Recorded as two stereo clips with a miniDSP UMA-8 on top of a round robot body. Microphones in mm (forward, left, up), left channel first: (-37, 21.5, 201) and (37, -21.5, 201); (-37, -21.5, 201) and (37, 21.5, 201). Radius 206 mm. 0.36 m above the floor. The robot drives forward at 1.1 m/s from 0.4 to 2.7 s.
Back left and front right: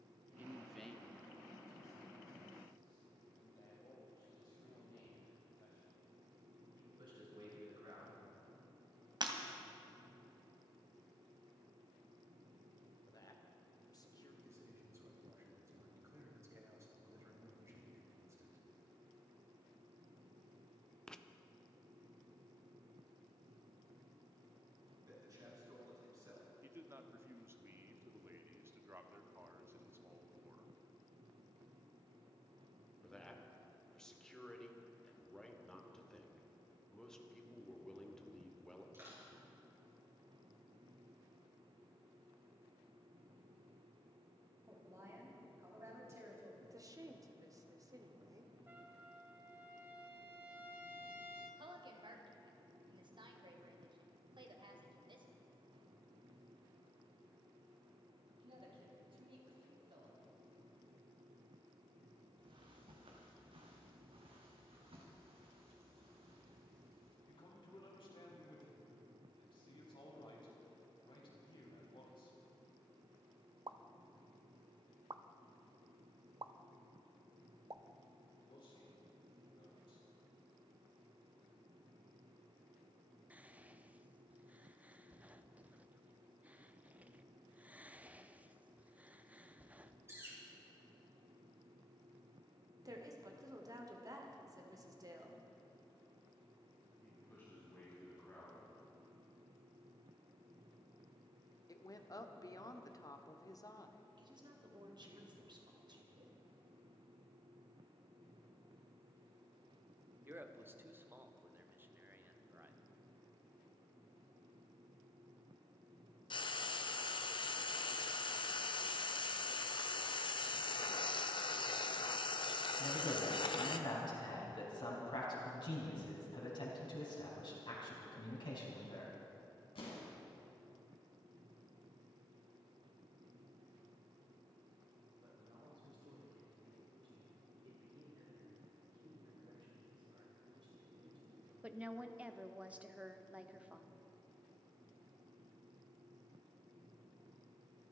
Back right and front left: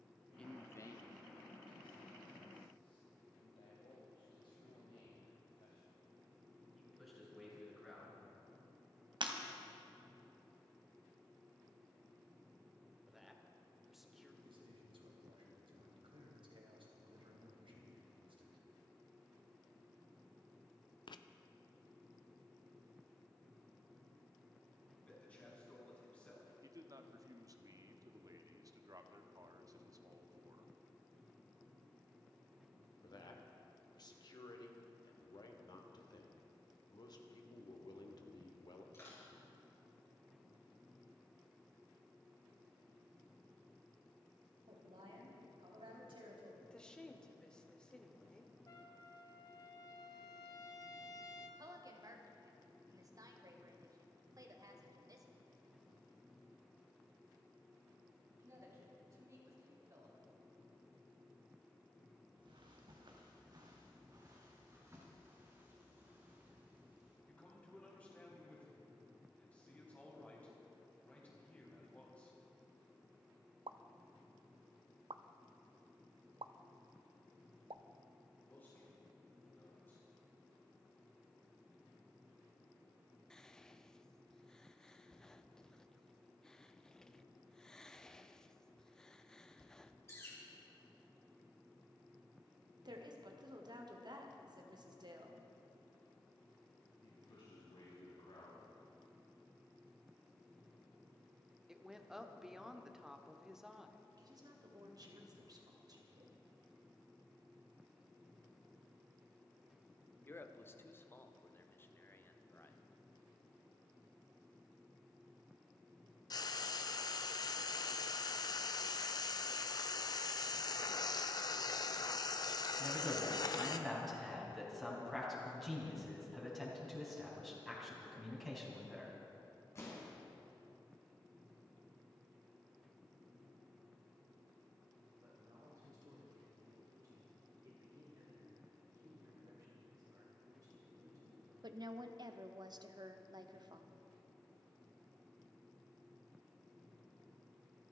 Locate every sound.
0.4 s a man speaking: 80° right, 1.1 m; by 6.0 s 170° right, 2.5 m
6.8 s a man speaking: 60° right, 6.5 m
9.2 s breaking glass: 5° left, 1.6 m
13.1 s a man speaking: 115° left, 2.5 m
14.4 s a man speaking: 25° left, 3.5 m
21.1 s writing: 130° right, 0.8 m
25.1 s a man speaking: 75° right, 5.5 m
26.6 s a man speaking: 15° left, 1.5 m
33.0 s a man speaking: 130° right, 2.5 m
38.9 s crushing: 90° right, 7.5 m
44.7 s a woman speaking: 25° left, 4.5 m
46.6 s a woman speaking: 70° right, 1.9 m
48.7 s a trumpet: 100° right, 0.6 m
51.6 s a woman speaking: 15° right, 2.5 m
58.4 s a man speaking: 25° right, 4 m
62.4 s footsteps: straight ahead, 3 m; by 67.2 s 40° right, 5.5 m
67.3 s a man speaking: 135° left, 4.5 m
73.7 s a pop: 10° left, 0.5 m
78.4 s a man speaking: 140° left, 6.5 m
83.3 s whispering: 80° right, 1.0 m
90.1 s a bird: 90° right, 3.5 m
92.8 s a woman speaking: 5° left, 2.0 m
97.0 s a man speaking: 150° right, 4 m
101.7 s a woman speaking: 115° left, 1.5 m
104.2 s a woman speaking: 5° right, 3 m
110.2 s a man speaking: 90° right, 1.4 m
116.3 s frying: 170° left, 1.0 m
122.8 s a man speaking: 120° left, 4 m
129.8 s an explosion: 150° left, 3.5 m
135.2 s a man speaking: 15° right, 2.5 m
141.6 s a woman speaking: 40° left, 1.3 m